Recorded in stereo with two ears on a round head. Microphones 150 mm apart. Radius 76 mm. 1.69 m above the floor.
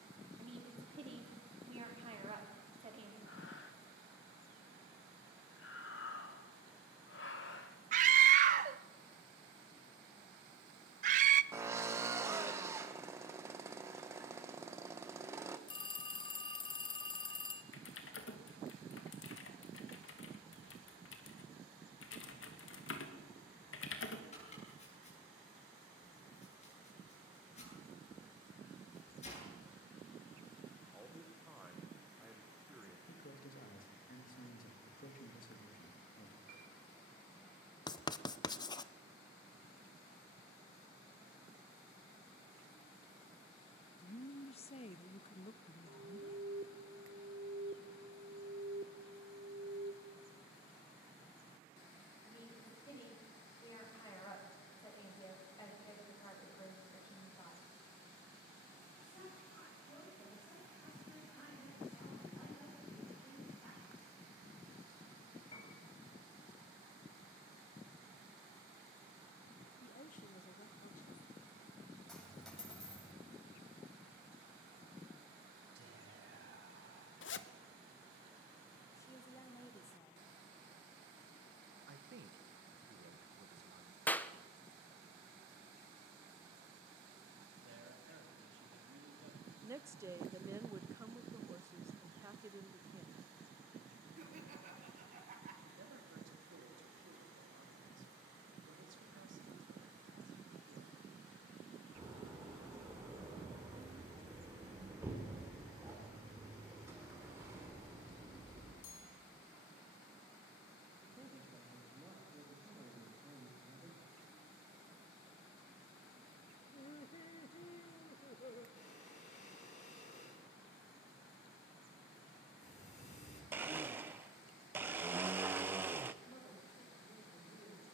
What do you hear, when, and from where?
0.4 s a woman speaking: 35° right (ahead or behind), 4.5 m
3.3 s breathing: 70° left (ahead or behind), 2.0 m
7.9 s a scream: 45° right (ahead or behind), 0.8 m
11.5 s a drill: 15° right (ahead or behind), 1.5 m
15.7 s a phone ringing: 30° left (ahead or behind), 1.1 m
17.7 s typing on a keyboard: 85° left, 2.5 m
24.3 s chopping: 45° left (ahead or behind), 9.5 m
30.9 s a man speaking: centre (ahead or behind), 1.8 m
33.1 s a man speaking: 55° left (ahead or behind), 3 m
36.5 s a piano: 50° right (ahead or behind), 5 m
37.9 s writing: 25° left (ahead or behind), 0.8 m
44.0 s a woman speaking: 35° left (ahead or behind), 0.6 m
45.9 s an alarm: 60° right (ahead or behind), 1.5 m
52.2 s a woman speaking: 25° left (ahead or behind), 9 m
59.0 s a woman speaking: 25° left (ahead or behind), 9 m
65.5 s a piano: 35° left (ahead or behind), 6 m
69.8 s a woman speaking: 45° left (ahead or behind), 1.0 m
72.1 s a dropped coin: 5° left (ahead or behind), 9.5 m
75.8 s whispering: 65° right (ahead or behind), 10 m
77.2 s a zipper: 75° left (ahead or behind), 1.1 m
79.0 s a woman speaking: 20° left (ahead or behind), 1.8 m
81.9 s a man speaking: 65° right (ahead or behind), 1.3 m
84.1 s a clap: 10° left (ahead or behind), 0.9 m
87.6 s a man speaking: 75° right (ahead or behind), 3.5 m
89.6 s a woman speaking: 15° right (ahead or behind), 0.7 m
94.2 s laughter: 50° right (ahead or behind), 4.5 m
95.6 s a man speaking: 85° right, 3.5 m
102.0 s a door slam: 15° right (ahead or behind), 4.5 m
108.8 s a chime: 80° left, 6 m
111.0 s a man speaking: 10° right (ahead or behind), 4 m
116.7 s laughter: 35° left (ahead or behind), 0.6 m
118.8 s breathing: 40° left (ahead or behind), 3.5 m
123.5 s a blender: 15° right (ahead or behind), 0.8 m
126.2 s a woman speaking: 30° left (ahead or behind), 8 m